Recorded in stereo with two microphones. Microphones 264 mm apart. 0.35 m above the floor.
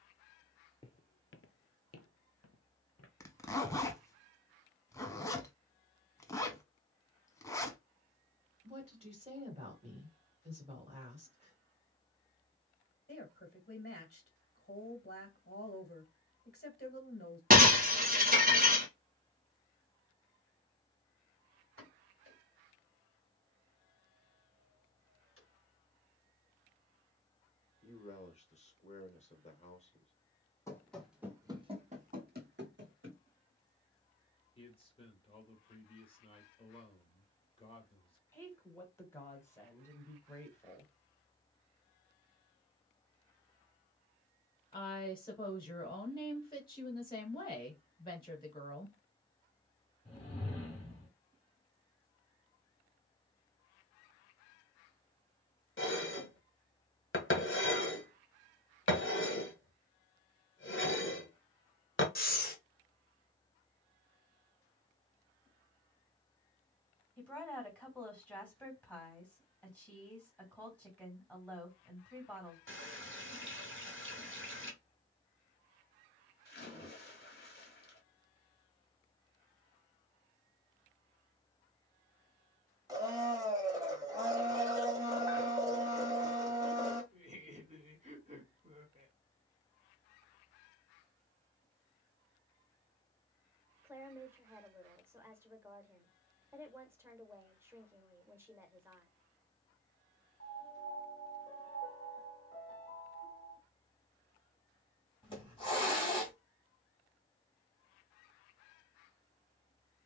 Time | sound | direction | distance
0.8 | footsteps | 20° left (ahead or behind) | 0.5 m
3.2 | a zipper | 10° left (ahead or behind) | 0.6 m
8.6 | a woman speaking | 25° right (ahead or behind) | 1.6 m
13.1 | a woman speaking | 40° left (ahead or behind) | 1.8 m
17.5 | breaking glass | 35° right (ahead or behind) | 1.0 m
21.8 | a pop | 50° right (ahead or behind) | 1.9 m
27.8 | a man speaking | 25° left (ahead or behind) | 1.0 m
30.7 | running footsteps | 10° left (ahead or behind) | 1.0 m
34.5 | a man speaking | 20° left (ahead or behind) | 1.7 m
38.3 | a woman speaking | 10° left (ahead or behind) | 1.1 m
44.7 | a woman speaking | 20° left (ahead or behind) | 1.2 m
50.0 | a whoosh | 20° left (ahead or behind) | 2 m
55.8 | dishes clattering | 45° left (ahead or behind) | 1.1 m
62.1 | breathing | 35° left (ahead or behind) | 0.9 m
67.2 | a woman speaking | 5° left (ahead or behind) | 2 m
72.7 | a running tap | 50° right (ahead or behind) | 1.2 m
76.5 | a splash | 40° left (ahead or behind) | 1.5 m
82.9 | a blender | 15° right (ahead or behind) | 1.4 m
87.1 | laughter | 25° right (ahead or behind) | 1.1 m
93.8 | a woman speaking | 10° right (ahead or behind) | 0.9 m
100.4 | a piano | 25° left (ahead or behind) | 1.7 m
105.2 | a hiss | 20° left (ahead or behind) | 1.7 m